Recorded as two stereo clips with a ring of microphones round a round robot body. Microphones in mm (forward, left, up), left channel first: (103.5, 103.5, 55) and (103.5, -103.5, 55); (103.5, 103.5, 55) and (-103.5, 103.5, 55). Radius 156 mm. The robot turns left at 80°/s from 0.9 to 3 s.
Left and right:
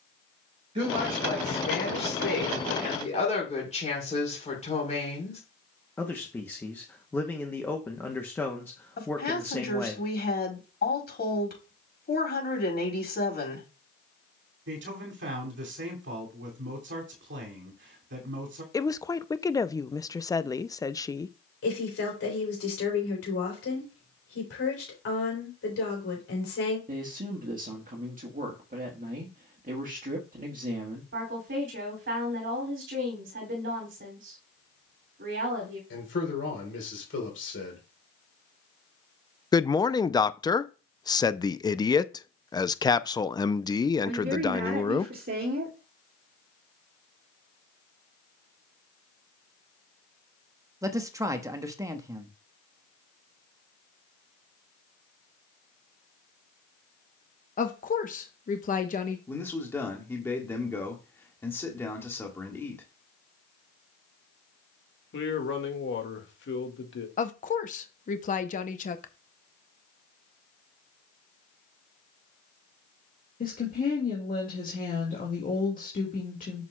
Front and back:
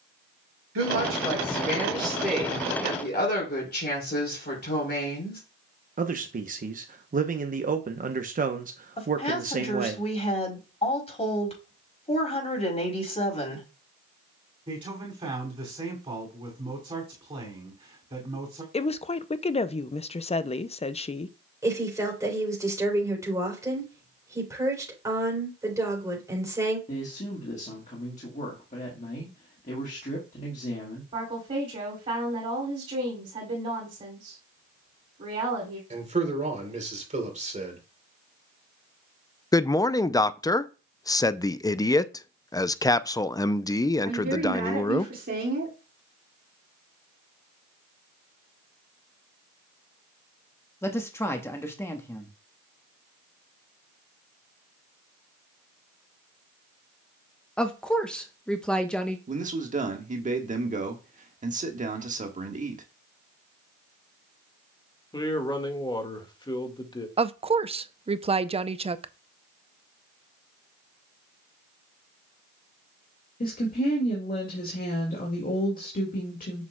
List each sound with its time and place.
0.8 s a woman speaking: 155° right, 4 m; by 5.4 s 35° left, 4 m
6.0 s a man speaking: 165° left, 0.8 m
9.0 s a woman speaking: 55° left, 5.5 m
14.7 s a man speaking: 115° right, 2.5 m
18.7 s a woman speaking: 30° left, 0.6 m
21.6 s a woman speaking: 105° left, 4 m
26.9 s a man speaking: 50° right, 1.6 m
31.1 s a woman speaking: 120° right, 2.5 m
35.9 s a man speaking: 130° left, 3.5 m
39.5 s a man speaking: 45° left, 0.5 m
44.0 s a woman speaking: 135° right, 2 m
50.8 s a man speaking: 50° right, 1.0 m
57.6 s a woman speaking: 85° left, 0.9 m
59.3 s a man speaking: 165° left, 1.3 m
65.1 s a man speaking: 70° left, 2.0 m
67.2 s a woman speaking: 125° left, 0.7 m
73.4 s a woman speaking: 45° left, 2 m